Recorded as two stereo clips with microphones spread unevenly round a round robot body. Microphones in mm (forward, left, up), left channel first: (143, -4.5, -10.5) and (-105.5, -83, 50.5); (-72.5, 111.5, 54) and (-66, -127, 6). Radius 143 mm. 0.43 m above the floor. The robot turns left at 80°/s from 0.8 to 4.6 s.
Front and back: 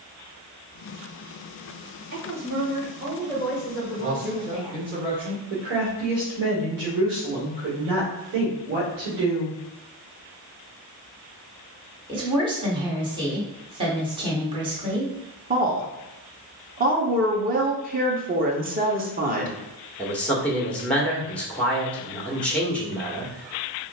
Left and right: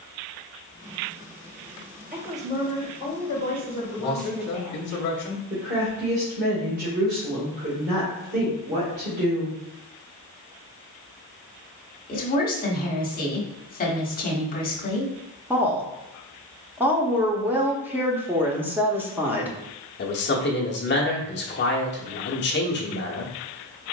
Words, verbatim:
Echoes murmured only the voices of the Was it an insurrection? The craftiest men in Jerusalem could not think what to do. It's worse than heresy, said Miss Channing briskly. All. All were well cared for and satisfied. There was something in his manner, his quiet and unchanging manner,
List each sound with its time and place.
2.1 s a woman speaking: 165° right, 1.6 m; by 4.8 s 5° right, 1.6 m
4.0 s a man speaking: 170° left, 1.2 m; by 5.4 s 120° left, 1.2 m
5.5 s a woman speaking: 115° right, 1.8 m
12.1 s a woman speaking: 120° left, 1.4 m
15.5 s a woman speaking: 125° right, 0.9 m
20.0 s a man speaking: 75° left, 1.0 m